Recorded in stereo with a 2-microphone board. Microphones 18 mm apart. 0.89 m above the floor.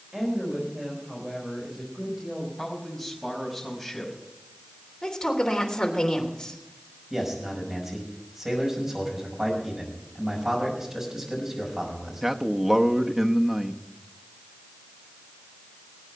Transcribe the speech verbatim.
Anger with him, however, is a good deal probably the spar of some ship. Let's talk about something else. Yes, nodded Nancy. Sailors and soldiers are quite even, and my father is just as good as your father was. Cattle lowed in the night.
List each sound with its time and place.
0.1 s a woman speaking: 30° right (ahead or behind), 4.5 m
2.6 s a man speaking: 10° left (ahead or behind), 4.5 m
5.0 s a man speaking: 40° left (ahead or behind), 3 m
7.1 s a man speaking: 15° right (ahead or behind), 5.5 m
12.2 s a man speaking: 20° right (ahead or behind), 1.0 m